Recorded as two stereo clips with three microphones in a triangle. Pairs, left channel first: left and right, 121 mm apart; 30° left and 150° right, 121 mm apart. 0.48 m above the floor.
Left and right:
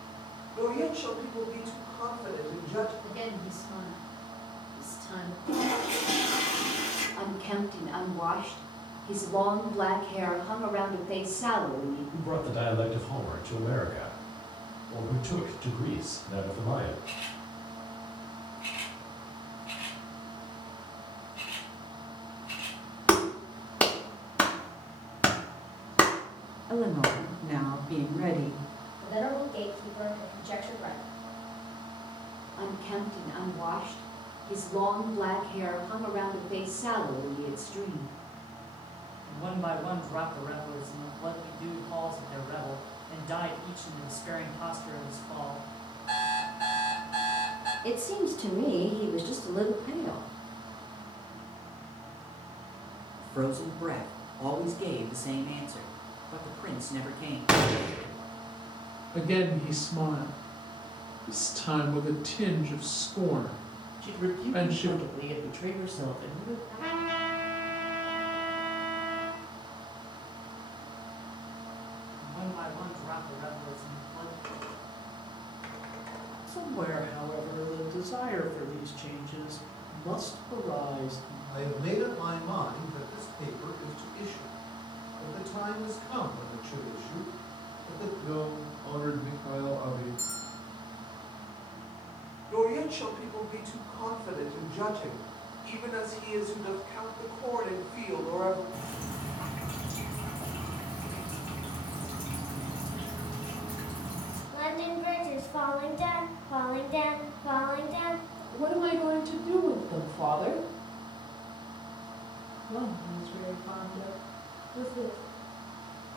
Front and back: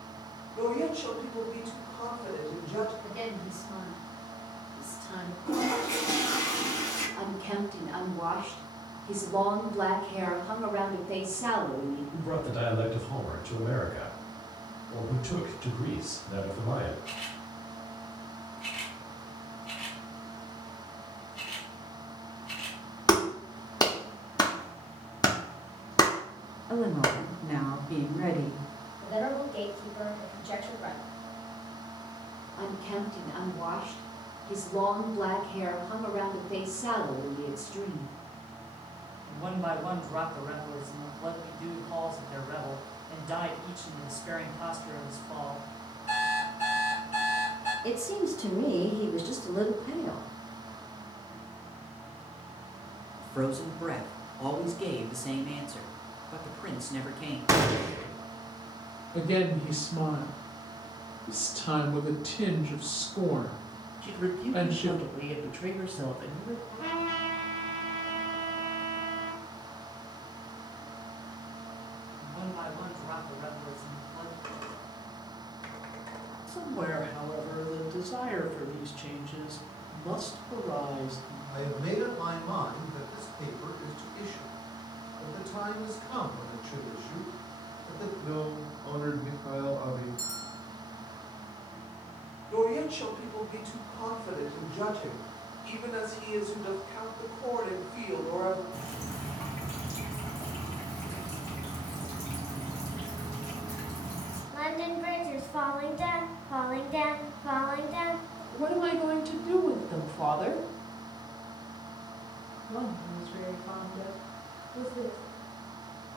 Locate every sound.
0.6 s a woman speaking: 10° left, 1.9 m; by 2.9 s 25° left, 3 m
3.0 s a woman speaking: 130° left, 1.2 m
5.5 s a toilet flushing: 85° left, 0.7 m
7.2 s a woman speaking: 155° left, 1.1 m
12.1 s a man speaking: 70° left, 1.7 m
17.1 s a camera shutter: 40° right, 1.4 m
23.1 s a clap: 25° left, 0.6 m
26.7 s a woman speaking: 10° right, 0.7 m
29.0 s a woman speaking: 55° left, 1.5 m
32.6 s a woman speaking: 30° left, 1.0 m
39.2 s a man speaking: 135° left, 1.1 m
46.1 s an alarm clock: 30° left, 2 m
47.8 s a woman speaking: 40° left, 0.7 m
53.2 s a man speaking: 55° right, 0.7 m
57.5 s a gunshot: 165° right, 0.6 m
59.1 s a woman speaking: 10° left, 1.1 m
64.0 s a woman speaking: 75° right, 0.8 m
66.7 s a trumpet: 5° left, 1.8 m
72.2 s a man speaking: 150° right, 1.6 m
74.4 s typing on a keyboard: 145° right, 1.0 m
76.5 s a man speaking: 110° left, 0.7 m
81.5 s a man speaking: 65° left, 2 m
88.2 s a man speaking: 105° right, 1.0 m
90.2 s a bell: 30° left, 0.9 m
92.5 s a woman speaking: 25° left, 1.9 m
98.7 s dripping: 20° right, 1.3 m
104.5 s singing: 130° left, 0.6 m
108.5 s a woman speaking: 55° right, 0.8 m
112.7 s a woman speaking: 75° left, 2.0 m